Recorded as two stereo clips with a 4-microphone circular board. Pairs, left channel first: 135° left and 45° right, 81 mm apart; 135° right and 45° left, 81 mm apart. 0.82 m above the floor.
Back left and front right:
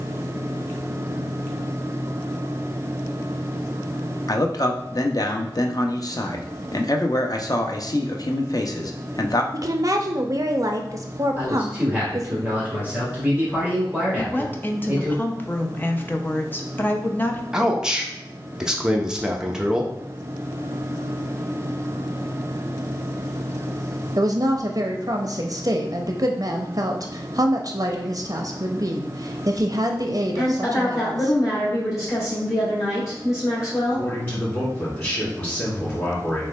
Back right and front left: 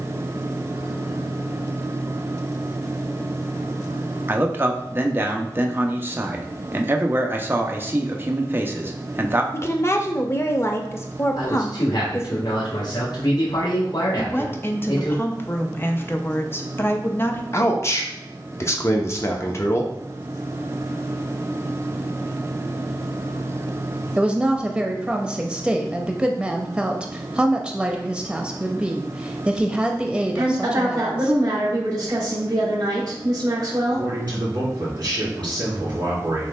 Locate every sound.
4.3 s a man speaking: 105° left, 0.6 m
9.5 s a woman speaking: 80° right, 0.6 m
11.4 s a man speaking: 110° right, 1.4 m
14.2 s a woman speaking: 175° right, 0.6 m
17.5 s a man speaking: 120° right, 0.7 m
24.2 s a woman speaking: 30° right, 0.5 m
30.4 s a woman speaking: 85° left, 2.0 m
33.9 s a man speaking: 75° left, 2.5 m